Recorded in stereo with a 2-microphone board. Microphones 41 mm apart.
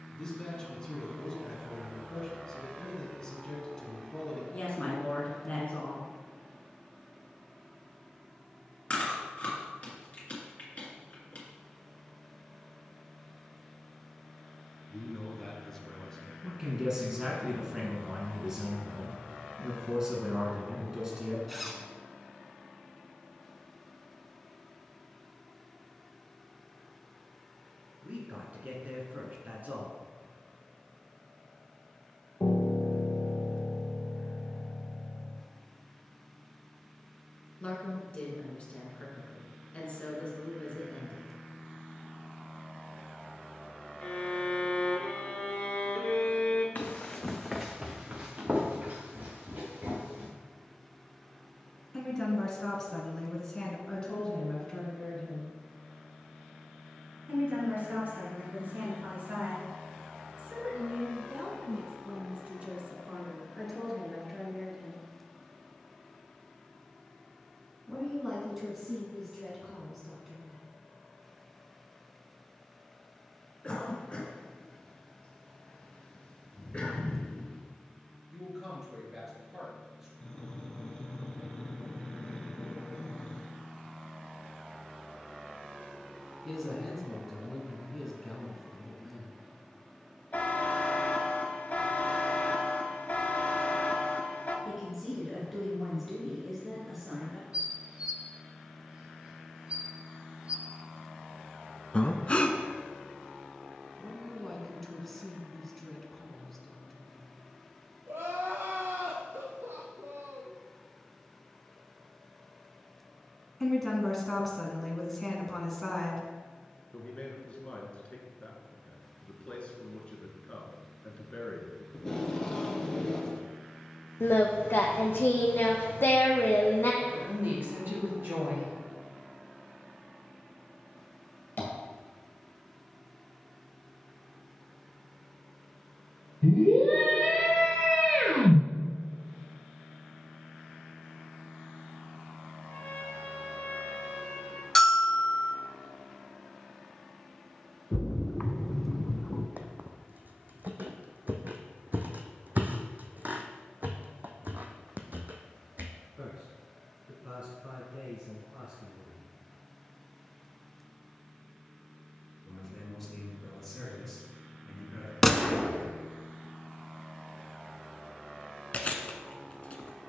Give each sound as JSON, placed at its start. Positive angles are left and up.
{"t": 0.1, "sound": "a man speaking", "side_deg": 20, "distance_m": 1.4}
{"t": 4.5, "sound": "a woman speaking", "side_deg": 40, "distance_m": 2.0}
{"t": 8.9, "sound": "chewing", "side_deg": 35, "distance_m": 2.0}
{"t": 14.9, "sound": "a man speaking", "side_deg": 10, "distance_m": 1.2}
{"t": 16.4, "sound": "a man speaking", "side_deg": -15, "distance_m": 1.6}
{"t": 21.5, "sound": "a zipper", "side_deg": 0, "distance_m": 0.8}
{"t": 28.0, "sound": "a man speaking", "side_deg": -40, "distance_m": 1.6}
{"t": 32.4, "sound": "a piano", "side_deg": 55, "distance_m": 0.7}
{"t": 37.6, "sound": "a woman speaking", "side_deg": 30, "distance_m": 1.6}
{"t": 44.0, "sound": "a violin", "side_deg": 35, "distance_m": 0.8}
{"t": 46.8, "sound": "running footsteps", "side_deg": 40, "distance_m": 0.8}
{"t": 51.9, "sound": "a woman speaking", "side_deg": 15, "distance_m": 1.3}
{"t": 53.9, "sound": "a woman speaking", "side_deg": 20, "distance_m": 1.6}
{"t": 57.3, "sound": "a woman speaking", "side_deg": -50, "distance_m": 2.5}
{"t": 60.4, "sound": "a woman speaking", "side_deg": -35, "distance_m": 1.7}
{"t": 63.5, "sound": "a woman speaking", "side_deg": -5, "distance_m": 2.0}
{"t": 67.9, "sound": "a woman speaking", "side_deg": -5, "distance_m": 1.6}
{"t": 73.6, "sound": "a cough", "side_deg": 30, "distance_m": 2.0}
{"t": 78.3, "sound": "a man speaking", "side_deg": -10, "distance_m": 2.5}
{"t": 80.2, "sound": "breathing", "side_deg": 20, "distance_m": 0.6}
{"t": 86.5, "sound": "a man speaking", "side_deg": 0, "distance_m": 1.5}
{"t": 90.3, "sound": "a buzzer", "side_deg": 40, "distance_m": 0.8}
{"t": 94.7, "sound": "a woman speaking", "side_deg": -5, "distance_m": 1.9}
{"t": 97.5, "sound": "dishes clattering", "side_deg": -30, "distance_m": 1.6}
{"t": 101.9, "sound": "breathing", "side_deg": 30, "distance_m": 0.5}
{"t": 104.0, "sound": "a woman speaking", "side_deg": 5, "distance_m": 1.1}
{"t": 108.1, "sound": "crying", "side_deg": -80, "distance_m": 1.2}
{"t": 113.6, "sound": "a woman speaking", "side_deg": 5, "distance_m": 1.0}
{"t": 116.9, "sound": "a man speaking", "side_deg": 30, "distance_m": 1.4}
{"t": 121.9, "sound": "tape being pulled", "side_deg": 15, "distance_m": 1.0}
{"t": 124.2, "sound": "singing", "side_deg": 65, "distance_m": 1.1}
{"t": 127.0, "sound": "a woman speaking", "side_deg": -55, "distance_m": 2.5}
{"t": 131.6, "sound": "tapping", "side_deg": 55, "distance_m": 1.9}
{"t": 136.4, "sound": "a scream", "side_deg": 5, "distance_m": 2.0}
{"t": 142.6, "sound": "a trumpet", "side_deg": 55, "distance_m": 0.9}
{"t": 144.8, "sound": "a bell", "side_deg": 15, "distance_m": 0.6}
{"t": 147.9, "sound": "a splash", "side_deg": 25, "distance_m": 0.5}
{"t": 149.6, "sound": "a squeak", "side_deg": -50, "distance_m": 0.6}
{"t": 156.2, "sound": "a man speaking", "side_deg": -25, "distance_m": 1.6}
{"t": 162.4, "sound": "a man speaking", "side_deg": 5, "distance_m": 2.0}
{"t": 165.2, "sound": "a gunshot", "side_deg": 5, "distance_m": 0.6}
{"t": 168.7, "sound": "chewing", "side_deg": 40, "distance_m": 0.7}